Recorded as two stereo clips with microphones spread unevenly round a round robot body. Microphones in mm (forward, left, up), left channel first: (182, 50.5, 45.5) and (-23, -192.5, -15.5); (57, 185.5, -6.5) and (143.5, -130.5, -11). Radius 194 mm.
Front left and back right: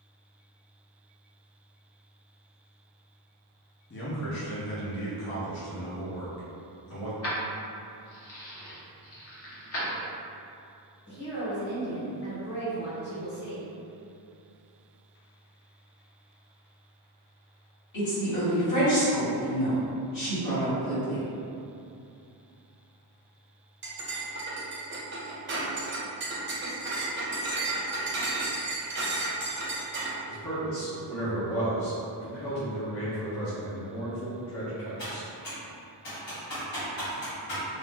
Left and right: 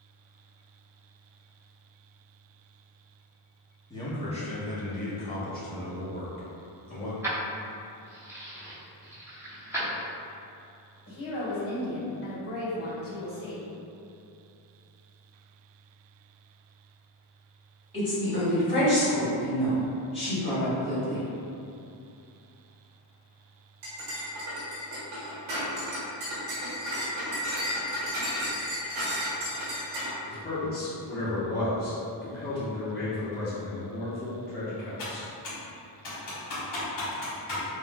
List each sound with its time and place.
3.9 s a man speaking: 45° left, 0.6 m
7.2 s keys jangling: 5° left, 0.8 m
11.1 s a woman speaking: 60° left, 1.9 m
17.9 s a woman speaking: 35° left, 1.9 m
23.8 s cutlery clinking: 80° right, 1.2 m
30.3 s a man speaking: 70° left, 0.8 m
35.0 s typing on a keyboard: 95° left, 1.2 m